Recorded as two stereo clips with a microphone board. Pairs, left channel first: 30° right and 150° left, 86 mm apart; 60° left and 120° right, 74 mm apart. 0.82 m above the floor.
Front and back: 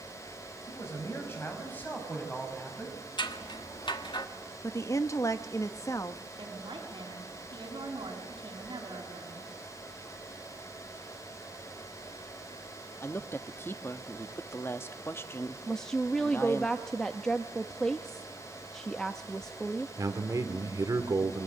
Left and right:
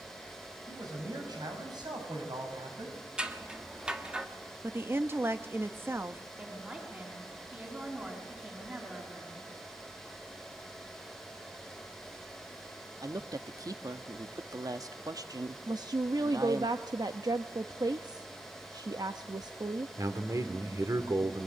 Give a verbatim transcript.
He was a mere child himself when it all happened. But the intellect in itself... In like manner, Theodore North became another of them. I looked at the keeper who put the last question. Must you really go back to that dreadful place? She asked wistfully. Now the maiden hid her gold in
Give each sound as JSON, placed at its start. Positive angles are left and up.
{"t": 0.7, "sound": "a man speaking", "azimuth_deg": -85, "distance_m": 4.5}
{"t": 3.2, "sound": "scissors", "azimuth_deg": -45, "distance_m": 1.5}
{"t": 4.6, "sound": "a woman speaking", "azimuth_deg": -70, "distance_m": 1.0}
{"t": 6.4, "sound": "a woman speaking", "azimuth_deg": 180, "distance_m": 5.5}
{"t": 13.0, "sound": "a woman speaking", "azimuth_deg": -90, "distance_m": 1.0}
{"t": 15.7, "sound": "a woman speaking", "azimuth_deg": -115, "distance_m": 0.8}
{"t": 20.0, "sound": "a man speaking", "azimuth_deg": -160, "distance_m": 2.0}